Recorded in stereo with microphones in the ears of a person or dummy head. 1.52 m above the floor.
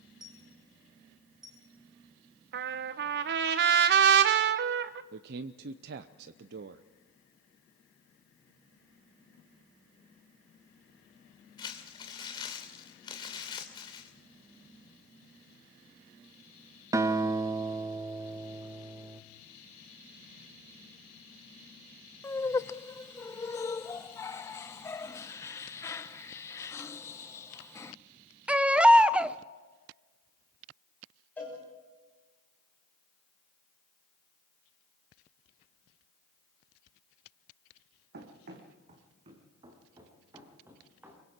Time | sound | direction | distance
0.2 | a dropped coin | 25° right (ahead or behind) | 2.5 m
2.5 | a trumpet | 60° right (ahead or behind) | 0.8 m
5.1 | a man speaking | 65° right (ahead or behind) | 0.6 m
11.6 | crumpling | 20° left (ahead or behind) | 2.5 m
16.9 | a guitar | 25° right (ahead or behind) | 1.0 m
22.2 | laughter | 20° left (ahead or behind) | 0.8 m
28.5 | a baby crying | 10° right (ahead or behind) | 0.5 m
31.4 | a cowbell | 5° left (ahead or behind) | 6.5 m
38.1 | running footsteps | 60° right (ahead or behind) | 3.5 m